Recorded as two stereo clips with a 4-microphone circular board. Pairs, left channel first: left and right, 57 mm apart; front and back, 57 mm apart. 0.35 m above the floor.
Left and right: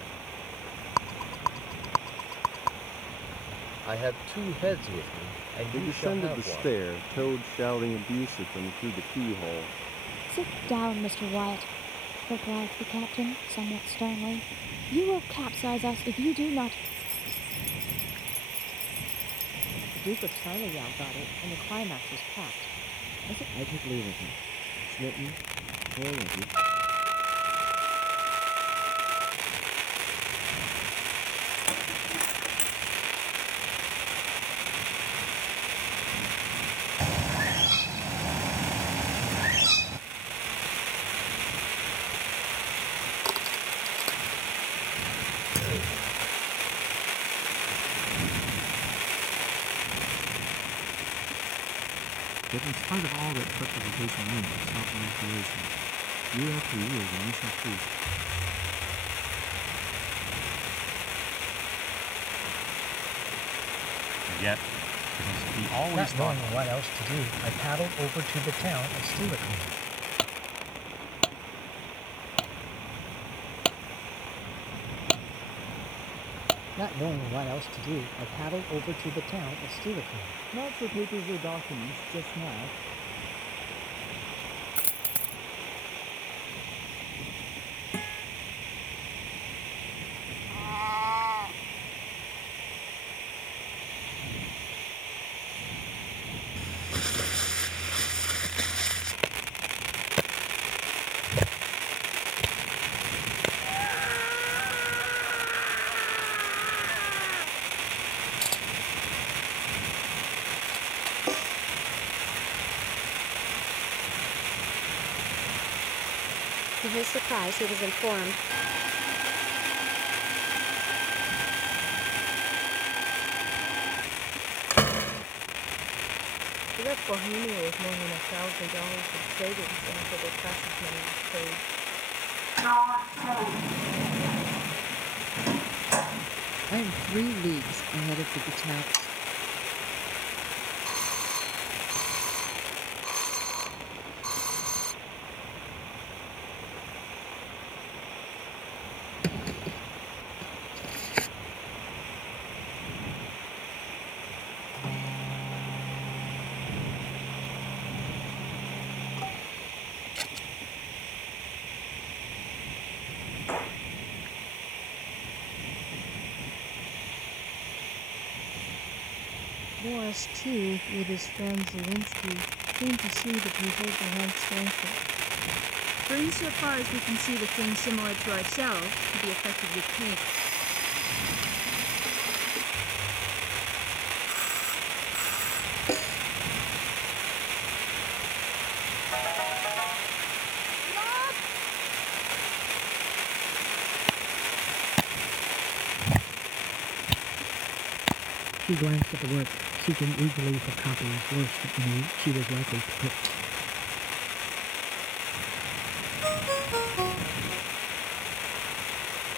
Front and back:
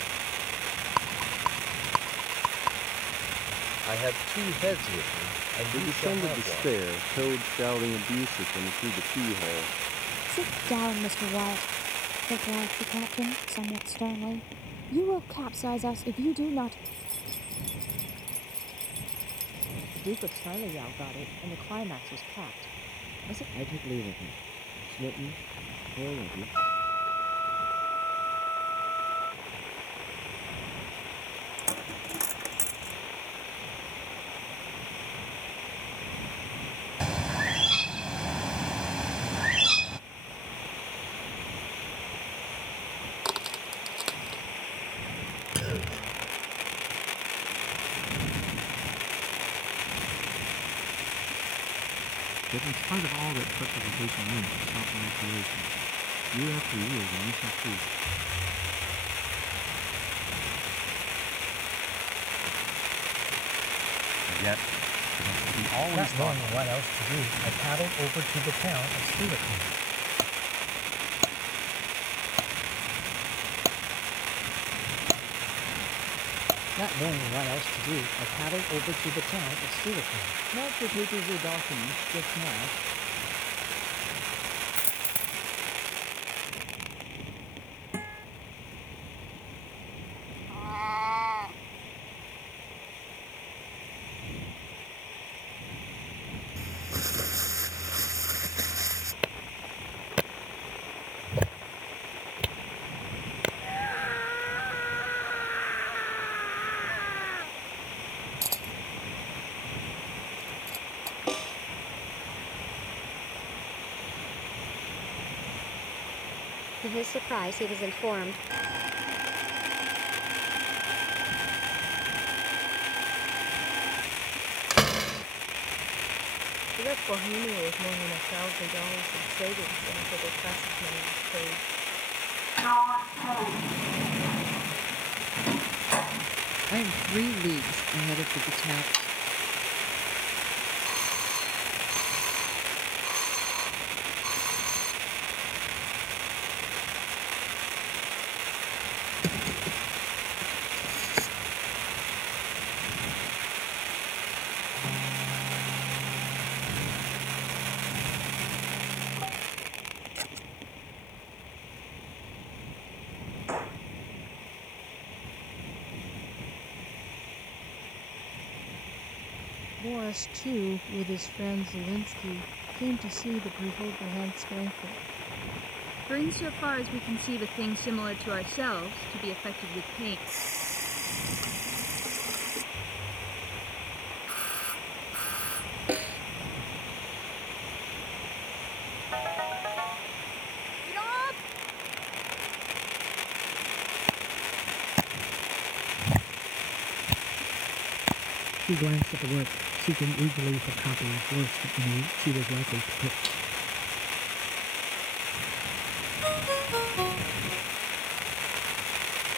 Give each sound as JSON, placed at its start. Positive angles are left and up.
{"t": 1.0, "sound": "a rattle", "azimuth_deg": 100}
{"t": 3.9, "sound": "a man speaking", "azimuth_deg": -75}
{"t": 5.7, "sound": "a man speaking", "azimuth_deg": 135}
{"t": 10.3, "sound": "a woman speaking", "azimuth_deg": 25}
{"t": 16.9, "sound": "keys jangling", "azimuth_deg": -80}
{"t": 19.9, "sound": "a woman speaking", "azimuth_deg": 150}
{"t": 23.5, "sound": "a man speaking", "azimuth_deg": -110}
{"t": 26.6, "sound": "a trumpet", "azimuth_deg": -40}
{"t": 31.6, "sound": "a dropped coin", "azimuth_deg": -165}
{"t": 37.0, "sound": "a bird", "azimuth_deg": -105}
{"t": 43.2, "sound": "a crack", "azimuth_deg": -100}
{"t": 45.5, "sound": "a clunk", "azimuth_deg": -105}
{"t": 52.5, "sound": "a man speaking", "azimuth_deg": -120}
{"t": 58.0, "sound": "an explosion", "azimuth_deg": 10}
{"t": 64.3, "sound": "a man speaking", "azimuth_deg": 170}
{"t": 65.9, "sound": "a man speaking", "azimuth_deg": -150}
{"t": 70.2, "sound": "a clunk", "azimuth_deg": 160}
{"t": 76.8, "sound": "a man speaking", "azimuth_deg": -90}
{"t": 80.5, "sound": "a man speaking", "azimuth_deg": -125}
{"t": 84.8, "sound": "a dropped coin", "azimuth_deg": -140}
{"t": 87.9, "sound": "a guitar", "azimuth_deg": 140}
{"t": 90.5, "sound": "a cat meowing", "azimuth_deg": -110}
{"t": 96.6, "sound": "crumpling", "azimuth_deg": 165}
{"t": 99.2, "sound": "a clap", "azimuth_deg": -150}
{"t": 103.6, "sound": "a scream", "azimuth_deg": 55}
{"t": 108.4, "sound": "a camera shutter", "azimuth_deg": 170}
{"t": 111.3, "sound": "a snare drum", "azimuth_deg": -80}
{"t": 116.8, "sound": "a woman speaking", "azimuth_deg": -5}
{"t": 118.5, "sound": "a violin", "azimuth_deg": 155}
{"t": 124.7, "sound": "a door slam", "azimuth_deg": 100}
{"t": 126.8, "sound": "a woman speaking", "azimuth_deg": -65}
{"t": 132.6, "sound": "a sliding door", "azimuth_deg": -60}
{"t": 136.7, "sound": "a woman speaking", "azimuth_deg": 80}
{"t": 138.9, "sound": "sawing", "azimuth_deg": 65}
{"t": 140.8, "sound": "a doorbell", "azimuth_deg": 45}
{"t": 149.2, "sound": "a drawer", "azimuth_deg": 160}
{"t": 154.7, "sound": "a microwave", "azimuth_deg": 125}
{"t": 160.2, "sound": "scissors", "azimuth_deg": 170}
{"t": 163.5, "sound": "a gunshot", "azimuth_deg": 140}
{"t": 169.8, "sound": "a woman speaking", "azimuth_deg": -105}
{"t": 176.1, "sound": "a woman speaking", "azimuth_deg": -65}
{"t": 180.3, "sound": "a running tap", "azimuth_deg": -155}
{"t": 182.7, "sound": "an explosion", "azimuth_deg": 175}
{"t": 184.3, "sound": "a doorbell", "azimuth_deg": 65}
{"t": 185.9, "sound": "a snare drum", "azimuth_deg": 120}
{"t": 189.1, "sound": "a ringtone", "azimuth_deg": 130}
{"t": 190.8, "sound": "a shout", "azimuth_deg": -95}
{"t": 194.1, "sound": "a clap", "azimuth_deg": -175}
{"t": 198.6, "sound": "a man speaking", "azimuth_deg": -145}
{"t": 203.2, "sound": "a snare drum", "azimuth_deg": -80}
{"t": 206.2, "sound": "a ringtone", "azimuth_deg": -125}